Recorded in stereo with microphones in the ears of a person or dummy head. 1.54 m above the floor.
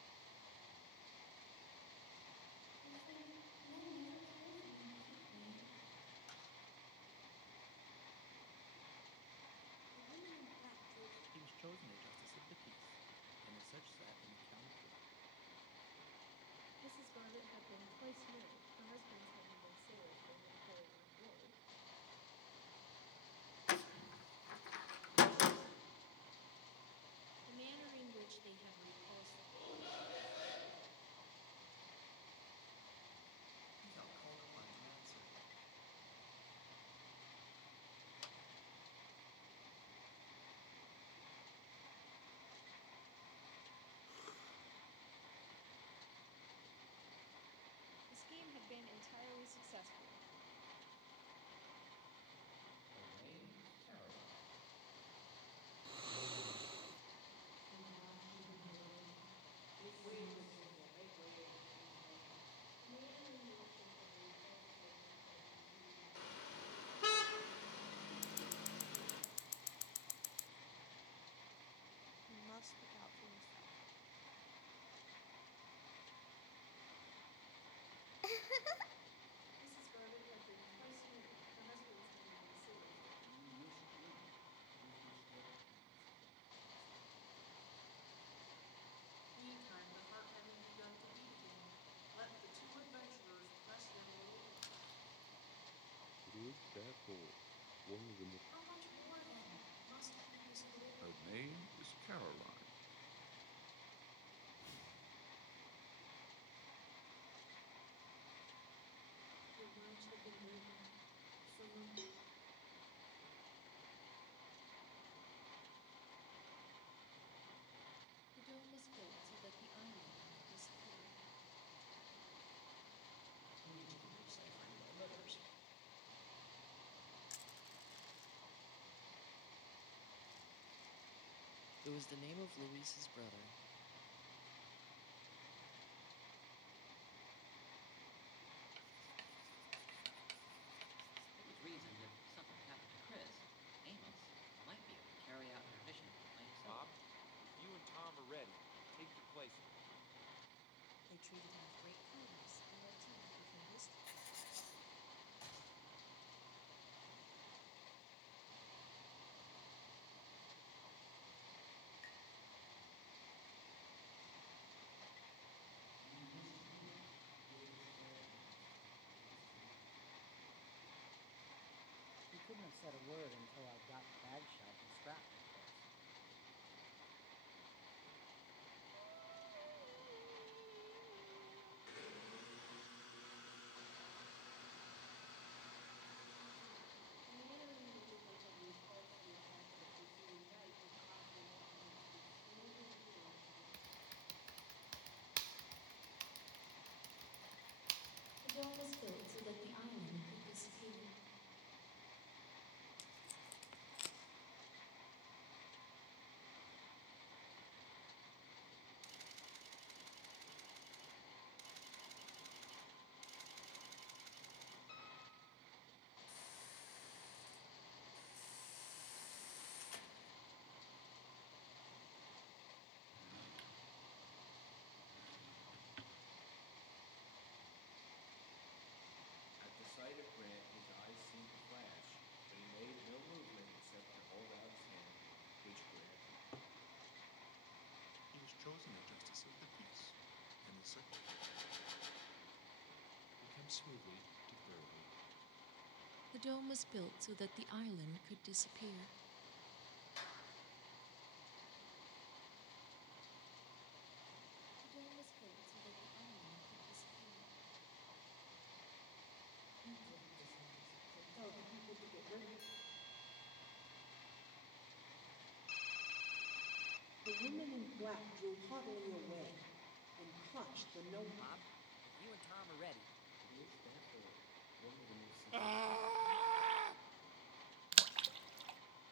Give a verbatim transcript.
He was chosen a justice of the peace, and as such sat in the county court. Missus Garrett had been twice married, her husbands having been sailors during the Napoleonic War. The manner in which they had repulsed the he felt called upon to answer. The scheme had been entirely successful. Her name is Caroline. He must look out for himself. Missus Garvin had been twice married. Her husband's name was Sylvia. Meantime, the heart having begun to beat again, let the two adventurers press their little. It is therefore one of the most. How much more then must be this little? Her name is Caroline. Much had been written so long. The dome was built so that the island disappeared. We need to keep deciphering my letters. It was the name of Louise's brother. Reason that if something happened to Chris, Amos might be able to carry out her mission by himself. Bob, if you and Tom are ready, take your places. They treated him with great kindness and let Tom give him his time. He couldn't have said a word until I got the bag shot and strapped it first. The dome was built so that the island could disappear. At the sight of Grant, his eyes seemed to flash, but he made no movement except to hold out his hand, which Grant. He was chosen a justice of the peace, and the secretary. He came smoothly to Thurley. The dome was built so that the island could disappear. The dome was built so that the island could disappear. You couldn't just tell the people to get ready. The woman in black drew haughtily away and clutched the note. Bob, if you and Tom are ready. It is therefore one of the most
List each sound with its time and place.
2.8 s a woman speaking: 80° left, 9 m
6.3 s a clap: 55° left (ahead or behind), 7 m
9.9 s a woman speaking: 50° left (ahead or behind), 4 m
11.3 s a man speaking: 30° right (ahead or behind), 1.2 m
16.8 s a woman speaking: 40° right (ahead or behind), 2.5 m
23.7 s a door slam: 60° left (ahead or behind), 1.0 m
27.5 s a woman speaking: 70° right (ahead or behind), 2 m
29.5 s a shout: 60° left (ahead or behind), 6.5 m
33.8 s a woman speaking: 85° left, 6.5 m
38.2 s a clap: 80° left, 1.9 m
44.1 s a cough: 35° left (ahead or behind), 1.0 m
48.1 s a woman speaking: 30° right (ahead or behind), 1.0 m
52.9 s a man speaking: 25° left (ahead or behind), 6 m
55.9 s snoring: 20° right (ahead or behind), 0.8 m
57.7 s a woman speaking: 45° left (ahead or behind), 7.5 m
59.8 s a woman speaking: 25° left (ahead or behind), 3.5 m
62.8 s a woman speaking: 50° left (ahead or behind), 6.5 m
66.2 s a car horn: 60° left (ahead or behind), 3 m
68.2 s scissors: 80° left, 0.8 m
72.3 s a woman speaking: 20° left (ahead or behind), 1.0 m
78.2 s a giggle: 20° left (ahead or behind), 0.8 m
79.6 s a woman speaking: 60° left (ahead or behind), 4 m
83.2 s a man speaking: 30° right (ahead or behind), 3.5 m
89.4 s a woman speaking: 75° left (ahead or behind), 4.5 m
94.6 s a splash: 75° left (ahead or behind), 6.5 m
96.3 s a man speaking: 5° left (ahead or behind), 0.6 m
98.5 s a woman speaking: 80° left, 6 m
101.0 s a man speaking: 55° right (ahead or behind), 0.9 m
104.6 s a whoosh: 15° left (ahead or behind), 2.5 m
109.6 s a woman speaking: 45° right (ahead or behind), 5 m
112.0 s a cowbell: 5° right (ahead or behind), 1.3 m
118.4 s a woman speaking: 5° left (ahead or behind), 3 m
123.6 s a man speaking: 55° left (ahead or behind), 9 m
127.3 s crushing: 65° left (ahead or behind), 1.1 m
131.8 s a man speaking: 45° left (ahead or behind), 0.5 m
138.8 s writing: 45° right (ahead or behind), 1.8 m
141.4 s a man speaking: centre (ahead or behind), 3.5 m
146.7 s a man speaking: 10° left (ahead or behind), 0.9 m
151.1 s a woman speaking: 55° left (ahead or behind), 1.3 m
154.0 s writing: 65° left (ahead or behind), 2 m
155.4 s a clap: 20° left (ahead or behind), 9 m
162.0 s tapping: 80° left, 6 m
166.0 s a man speaking: 90° left, 9 m
172.3 s a man speaking: 5° right (ahead or behind), 1.1 m
178.9 s singing: 40° right (ahead or behind), 0.9 m
181.9 s a blender: 70° left (ahead or behind), 5 m
187.3 s a woman speaking: 10° right (ahead or behind), 4 m
193.7 s typing on a keyboard: 50° right (ahead or behind), 1.3 m
198.4 s a woman speaking: 35° left (ahead or behind), 6 m
203.0 s tape being pulled: 30° left (ahead or behind), 0.8 m
209.0 s a camera shutter: 45° right (ahead or behind), 5 m
214.9 s a piano: 70° left (ahead or behind), 9.5 m
216.3 s a squeak: 50° left (ahead or behind), 1.5 m
223.1 s a drawer: 55° right (ahead or behind), 1.7 m
229.6 s a man speaking: 40° left (ahead or behind), 2.5 m
236.3 s a cupboard door: 20° left (ahead or behind), 1.5 m
238.3 s a man speaking: 75° left (ahead or behind), 1.5 m
241.1 s a gunshot: 30° left (ahead or behind), 3.5 m
243.4 s a man speaking: 60° left (ahead or behind), 1.8 m
246.3 s a woman speaking: 65° right (ahead or behind), 0.6 m
250.2 s a clap: 40° left (ahead or behind), 5.5 m
254.8 s a woman speaking: 35° left (ahead or behind), 3.5 m
259.8 s a woman speaking: 35° left (ahead or behind), 5 m
262.6 s a bell: 45° left (ahead or behind), 10 m
265.7 s typing on a keyboard: 35° left (ahead or behind), 0.5 m
267.2 s a woman speaking: 10° right (ahead or behind), 3.5 m
271.4 s a man speaking: 35° left (ahead or behind), 0.5 m
273.4 s a man speaking: 65° left (ahead or behind), 2 m
275.5 s a scream: 30° right (ahead or behind), 0.7 m
277.9 s a splash: 30° right (ahead or behind), 0.5 m